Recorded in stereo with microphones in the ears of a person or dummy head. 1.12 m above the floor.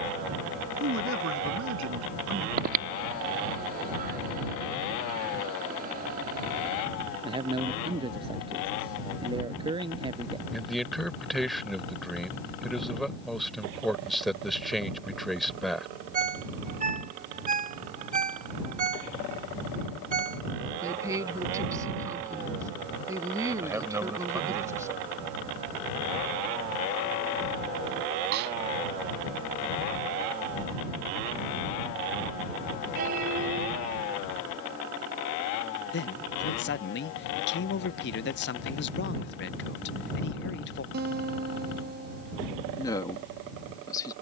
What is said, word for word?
Who would ever have imagined? I have known hundreds of such cases, and they are occurring every day. In the interpretation of the dream, it is of utmost importance that this change be traced back. They paid her tipsy compliments. They leered at her on the edges. Then, quite suddenly, it came over Peter that something was wrong with Redcoat, and he hurried forward. No, was his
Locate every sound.
0.8 s a man speaking: 80° right
2.6 s breathing: 50° right (ahead or behind)
7.2 s a man speaking: 30° right (ahead or behind)
10.5 s a man speaking: centre (ahead or behind)
16.1 s a ringtone: 45° right (ahead or behind)
20.8 s a woman speaking: 20° right (ahead or behind)
23.6 s a man speaking: 15° right (ahead or behind)
28.3 s a snare drum: 55° right (ahead or behind)
33.0 s a bell: 50° right (ahead or behind)
35.9 s a man speaking: 55° left (ahead or behind)
40.9 s a guitar: 60° right (ahead or behind)
42.8 s a woman speaking: 20° left (ahead or behind)